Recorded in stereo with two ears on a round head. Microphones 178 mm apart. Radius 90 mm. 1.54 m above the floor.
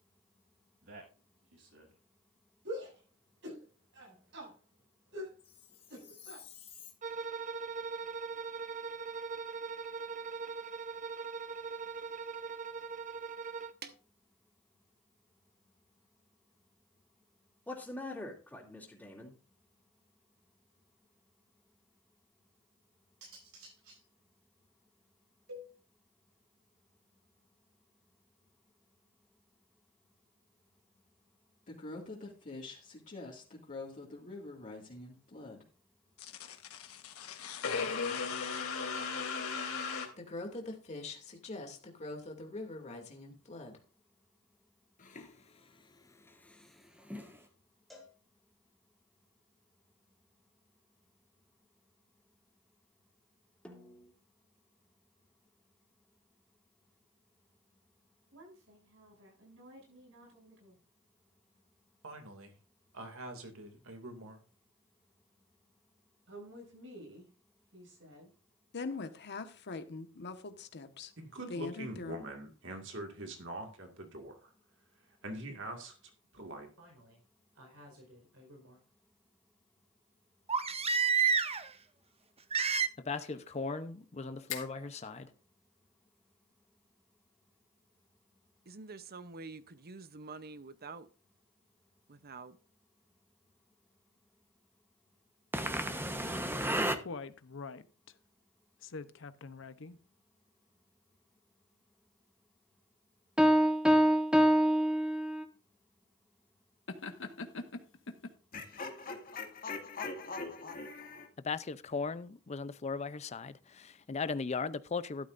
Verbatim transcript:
That, he said. "What's the matter?" cried Mister Damon. The growth of the fish suggests the growth of the river rising in flood. The growth of the fish suggests the growth of the river rising in flood. One thing, however, annoyed me not a little. Finally, I hazarded a remark. "Come with me," he said. Then with half-frightened, muffled steps, a good-looking their... woman answered his knock at the door, and he asked politely. Finally, I hazarded a remark. A basket of corn was on the floor by her side. "Isn't there some way you could use the money without... without... Quite right," said Captain Raggy. A basket of corn was on the floor by her side, and out in the yard the poultry were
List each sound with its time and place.
0.8 s a man speaking: 65° right (ahead or behind), 7 m
2.6 s a shout: 55° right (ahead or behind), 9.5 m
5.4 s a chime: 30° left (ahead or behind), 4.5 m
7.0 s a violin: 35° right (ahead or behind), 0.8 m
13.8 s a snare drum: 45° right (ahead or behind), 1.3 m
17.7 s a man speaking: 10° left (ahead or behind), 3 m
23.2 s cutlery clinking: 70° right (ahead or behind), 9.5 m
25.5 s a cowbell: 65° right (ahead or behind), 9.5 m
31.7 s a woman speaking: 40° left (ahead or behind), 2.5 m
36.2 s tearing paper: 80° left, 1.4 m
37.6 s a blender: 70° left (ahead or behind), 3 m
40.2 s a woman speaking: 30° left (ahead or behind), 2.5 m
45.0 s footsteps: 40° left (ahead or behind), 1.9 m; by 47.5 s 15° right (ahead or behind), 2 m
47.9 s a cowbell: centre (ahead or behind), 3 m
53.6 s a snare drum: 5° left (ahead or behind), 3 m
58.3 s a woman speaking: 60° right (ahead or behind), 7.5 m
62.0 s a woman speaking: 75° right (ahead or behind), 2.5 m
66.3 s a woman speaking: 60° right (ahead or behind), 9 m
68.7 s a woman speaking: 55° left (ahead or behind), 1.5 m
71.2 s a man speaking: 60° right (ahead or behind), 2 m
76.8 s a woman speaking: 70° right (ahead or behind), 5 m
80.5 s a baby crying: 30° right (ahead or behind), 0.9 m
83.0 s a man speaking: 30° left (ahead or behind), 0.8 m
84.5 s a finger snap: 70° left (ahead or behind), 2.0 m
88.7 s a woman speaking: 50° right (ahead or behind), 0.8 m
95.5 s breathing: 10° right (ahead or behind), 1.1 m
97.0 s a woman speaking: 60° left (ahead or behind), 0.9 m
103.4 s a piano: 5° right (ahead or behind), 1.0 m
106.9 s laughter: 60° left (ahead or behind), 1.6 m
108.5 s laughter: 40° left (ahead or behind), 2.5 m
111.4 s a man speaking: 30° left (ahead or behind), 0.6 m